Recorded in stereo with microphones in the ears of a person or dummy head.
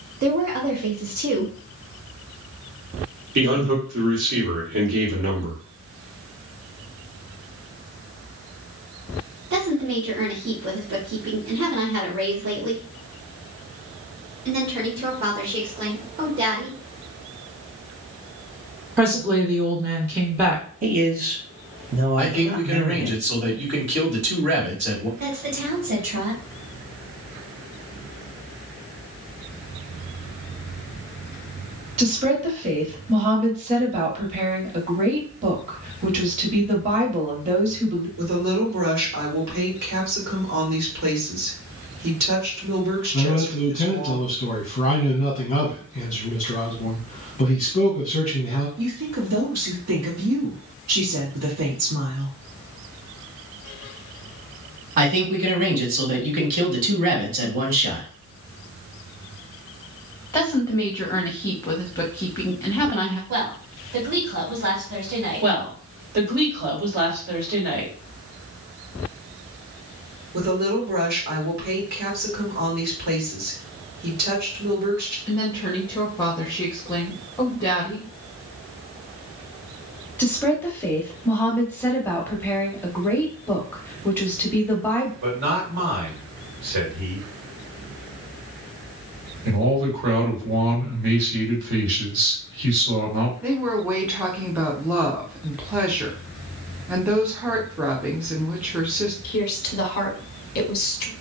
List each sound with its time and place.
0.2 s a woman speaking: 45° right (ahead or behind), 0.5 m
3.4 s a man speaking: 55° right (ahead or behind), 1.3 m
9.5 s a woman speaking: 55° right (ahead or behind), 0.8 m
14.4 s a woman speaking: 30° right (ahead or behind), 1.3 m
19.0 s a woman speaking: 15° right (ahead or behind), 0.6 m
20.8 s a man speaking: 40° right (ahead or behind), 0.7 m
22.2 s a man speaking: 45° right (ahead or behind), 1.6 m
25.2 s a woman speaking: 55° right (ahead or behind), 1.7 m
32.0 s a woman speaking: 40° right (ahead or behind), 1.1 m
38.2 s a woman speaking: 55° right (ahead or behind), 1.4 m
43.1 s a man speaking: 35° left (ahead or behind), 0.7 m
48.8 s a woman speaking: 85° right, 0.9 m
55.0 s a man speaking: 45° right (ahead or behind), 1.4 m
60.3 s a woman speaking: 15° left (ahead or behind), 0.8 m
63.3 s a woman speaking: 55° right (ahead or behind), 1.8 m
65.4 s a woman speaking: 50° right (ahead or behind), 1.6 m
70.3 s a woman speaking: 50° right (ahead or behind), 1.5 m
75.3 s a woman speaking: 15° left (ahead or behind), 0.6 m
80.2 s a woman speaking: 5° left (ahead or behind), 0.7 m
85.2 s a man speaking: 55° right (ahead or behind), 1.6 m
89.5 s a man speaking: 60° right (ahead or behind), 1.2 m
93.4 s a woman speaking: 10° right (ahead or behind), 0.5 m
99.2 s a woman speaking: 45° left (ahead or behind), 0.8 m